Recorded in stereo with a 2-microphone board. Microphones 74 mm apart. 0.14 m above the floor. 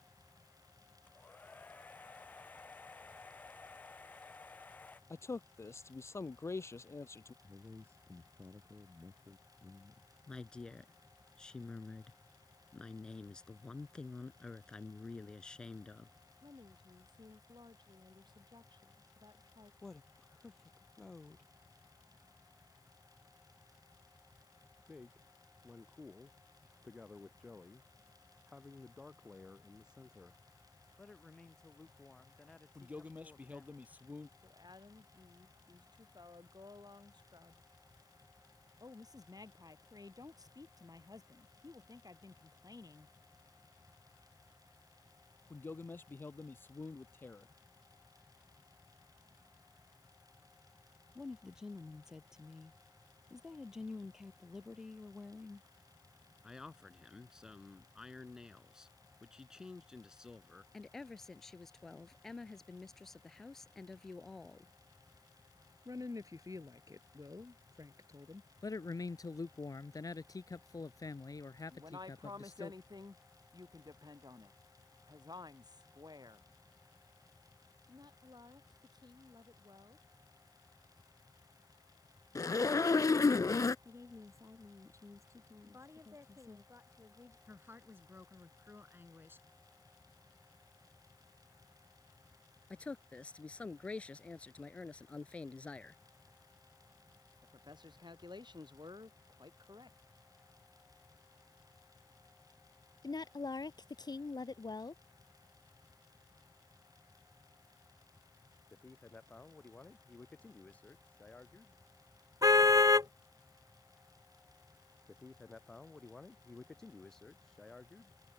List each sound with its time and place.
1.1 s a hair dryer: 25° left (ahead or behind)
5.1 s a man speaking: 40° left (ahead or behind)
7.4 s a man speaking: 35° right (ahead or behind)
10.3 s a woman speaking: 10° left (ahead or behind)
16.4 s a woman speaking: 85° right
19.8 s a woman speaking: 5° left (ahead or behind)
24.9 s a man speaking: 10° right (ahead or behind)
31.0 s a man speaking: 10° left (ahead or behind)
32.8 s a man speaking: 20° right (ahead or behind)
34.4 s a woman speaking: 75° right (ahead or behind)
38.8 s a woman speaking: 60° right (ahead or behind)
45.5 s a man speaking: 30° left (ahead or behind)
51.1 s a woman speaking: 10° right (ahead or behind)
56.4 s a man speaking: 10° right (ahead or behind)
60.7 s a woman speaking: 5° left (ahead or behind)
65.8 s a woman speaking: 55° right (ahead or behind)
68.6 s a man speaking: 55° left (ahead or behind)
71.7 s a woman speaking: 65° right (ahead or behind)
77.9 s a woman speaking: 70° right (ahead or behind)
82.3 s a zipper: 50° left (ahead or behind)
83.8 s a woman speaking: 45° right (ahead or behind)
85.6 s a woman speaking: 40° right (ahead or behind)
87.5 s a woman speaking: 30° right (ahead or behind)
92.7 s a man speaking: 15° left (ahead or behind)
97.4 s a man speaking: 85° right
103.0 s a woman speaking: 65° left (ahead or behind)
108.7 s a man speaking: 20° left (ahead or behind)
112.4 s a car horn: 55° right (ahead or behind)
115.1 s a man speaking: 5° left (ahead or behind)